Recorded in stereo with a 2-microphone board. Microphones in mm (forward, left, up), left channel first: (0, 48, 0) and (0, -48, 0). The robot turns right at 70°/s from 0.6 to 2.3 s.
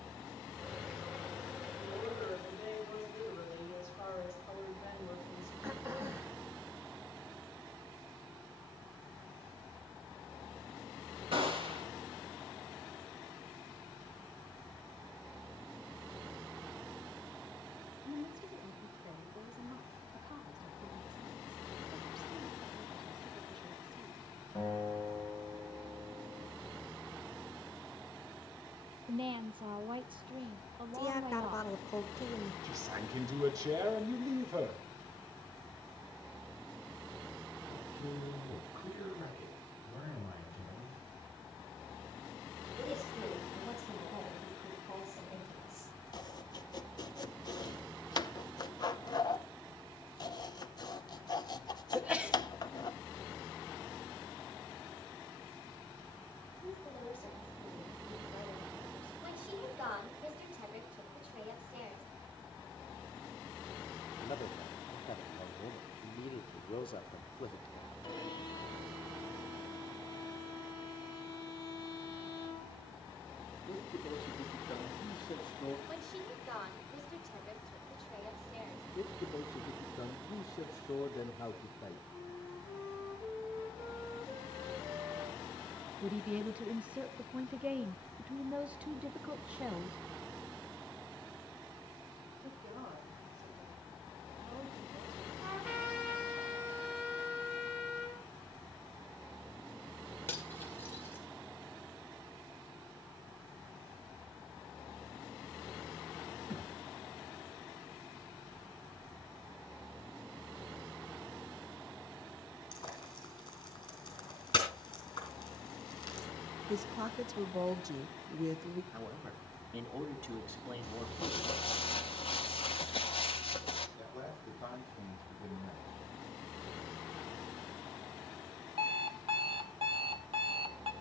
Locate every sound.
1.8 s a woman speaking: 115° left, 6.5 m; by 5.5 s 150° left, 6.5 m
5.6 s throat clearing: 25° right (ahead or behind), 1.2 m
11.3 s a gunshot: 60° right (ahead or behind), 3 m
18.1 s a woman speaking: 45° right (ahead or behind), 1.9 m
24.6 s a guitar: 10° left (ahead or behind), 8 m
29.1 s a woman speaking: 60° right (ahead or behind), 0.7 m
30.9 s a woman speaking: 25° left (ahead or behind), 1.1 m
32.6 s a man speaking: 35° right (ahead or behind), 2.5 m
37.7 s a man speaking: 30° left (ahead or behind), 9 m
42.8 s a woman speaking: centre (ahead or behind), 6 m
46.1 s chopping: 45° left (ahead or behind), 0.6 m
51.9 s a sneeze: 10° right (ahead or behind), 1.4 m
56.6 s a woman speaking: 15° left (ahead or behind), 10 m
59.2 s a woman speaking: 15° right (ahead or behind), 6 m
64.2 s a man speaking: 65° left (ahead or behind), 0.9 m
68.0 s a violin: 40° left (ahead or behind), 5 m
73.7 s a man speaking: 50° left (ahead or behind), 1.8 m
75.9 s a woman speaking: 5° left (ahead or behind), 3 m
79.0 s a man speaking: 25° left (ahead or behind), 0.9 m
82.1 s a flute: 5° right (ahead or behind), 8 m
86.0 s a woman speaking: 15° right (ahead or behind), 0.5 m
92.4 s a woman speaking: 40° right (ahead or behind), 5.5 m
95.4 s a trumpet: 15° right (ahead or behind), 4.5 m
100.3 s cutlery clinking: 20° left (ahead or behind), 2 m
106.5 s a thud: 5° right (ahead or behind), 6.5 m
112.7 s frying: 50° left (ahead or behind), 4 m
116.7 s a woman speaking: 40° right (ahead or behind), 0.8 m
118.9 s a man speaking: 20° right (ahead or behind), 1.7 m
120.8 s crumpling: 70° left (ahead or behind), 0.9 m
124.0 s a man speaking: 45° left (ahead or behind), 9 m
128.8 s an alarm clock: 75° right (ahead or behind), 1.1 m